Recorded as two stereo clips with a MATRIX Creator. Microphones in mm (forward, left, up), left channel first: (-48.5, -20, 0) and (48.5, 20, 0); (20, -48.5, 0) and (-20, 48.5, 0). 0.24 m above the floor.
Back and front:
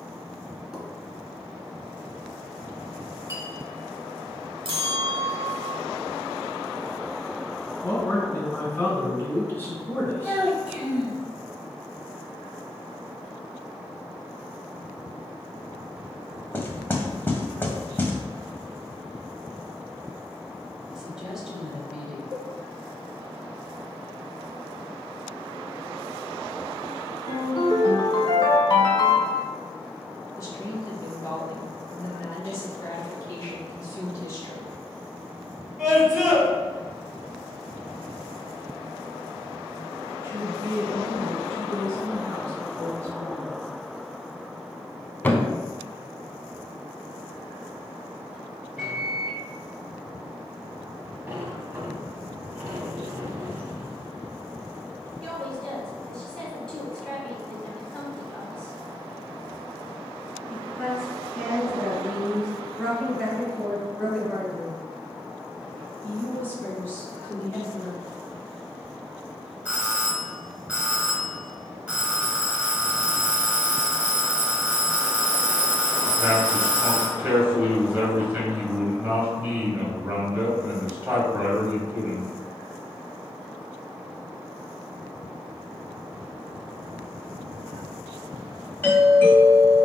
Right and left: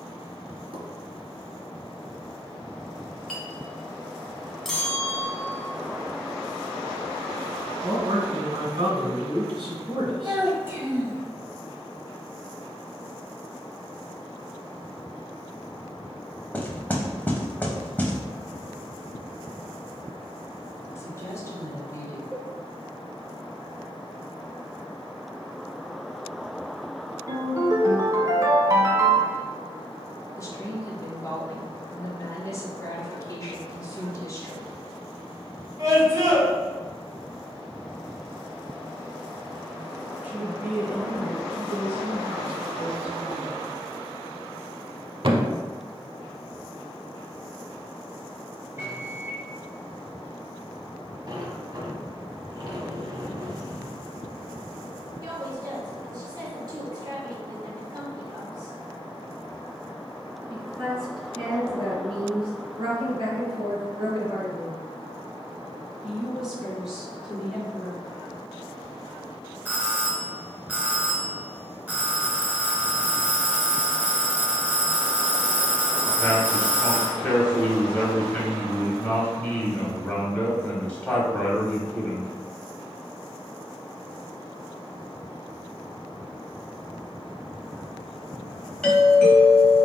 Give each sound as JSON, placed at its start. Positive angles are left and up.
{"t": 0.7, "sound": "a pop", "azimuth_deg": 110, "distance_m": 1.6}
{"t": 3.3, "sound": "a clink", "azimuth_deg": 10, "distance_m": 1.1}
{"t": 4.7, "sound": "a bell", "azimuth_deg": 20, "distance_m": 0.6}
{"t": 7.8, "sound": "a man speaking", "azimuth_deg": 135, "distance_m": 1.8}
{"t": 10.2, "sound": "a child speaking", "azimuth_deg": 90, "distance_m": 0.9}
{"t": 16.5, "sound": "knocking", "azimuth_deg": -115, "distance_m": 0.6}
{"t": 20.9, "sound": "a woman speaking", "azimuth_deg": -55, "distance_m": 1.2}
{"t": 22.3, "sound": "a cowbell", "azimuth_deg": 180, "distance_m": 1.2}
{"t": 27.3, "sound": "a ringtone", "azimuth_deg": 165, "distance_m": 0.7}
{"t": 30.4, "sound": "a woman speaking", "azimuth_deg": -110, "distance_m": 1.3}
{"t": 35.8, "sound": "a scream", "azimuth_deg": 100, "distance_m": 1.7}
{"t": 40.2, "sound": "a woman speaking", "azimuth_deg": 55, "distance_m": 1.2}
{"t": 45.2, "sound": "a thud", "azimuth_deg": 130, "distance_m": 0.5}
{"t": 48.8, "sound": "a microwave", "azimuth_deg": 110, "distance_m": 1.4}
{"t": 51.3, "sound": "a sliding door", "azimuth_deg": 85, "distance_m": 0.8}
{"t": 55.2, "sound": "a woman speaking", "azimuth_deg": 125, "distance_m": 1.4}
{"t": 60.5, "sound": "a woman speaking", "azimuth_deg": 110, "distance_m": 2.0}
{"t": 66.0, "sound": "a woman speaking", "azimuth_deg": -170, "distance_m": 1.5}
{"t": 69.7, "sound": "a doorbell", "azimuth_deg": 75, "distance_m": 1.4}
{"t": 76.1, "sound": "a man speaking", "azimuth_deg": -20, "distance_m": 1.3}
{"t": 88.8, "sound": "a doorbell", "azimuth_deg": -135, "distance_m": 1.4}